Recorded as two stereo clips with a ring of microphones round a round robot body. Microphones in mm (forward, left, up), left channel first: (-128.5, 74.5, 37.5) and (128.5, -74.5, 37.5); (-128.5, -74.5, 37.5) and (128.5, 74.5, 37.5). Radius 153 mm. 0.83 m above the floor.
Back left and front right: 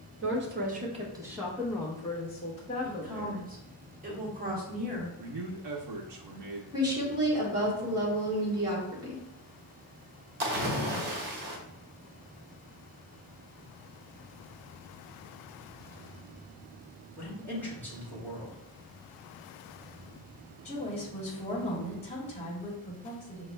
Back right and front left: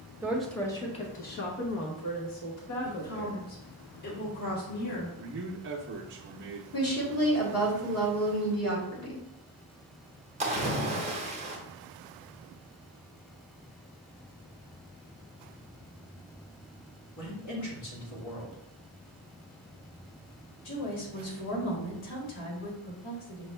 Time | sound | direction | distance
0.2 | a woman speaking | 50° right | 0.9 m
2.8 | a woman speaking | 90° right | 1.1 m
5.2 | a man speaking | 20° right | 0.6 m
6.7 | a woman speaking | 105° right | 1.7 m
10.4 | a splash | 20° right | 1.0 m
17.2 | a man speaking | 125° right | 1.8 m
20.6 | a woman speaking | 140° right | 1.5 m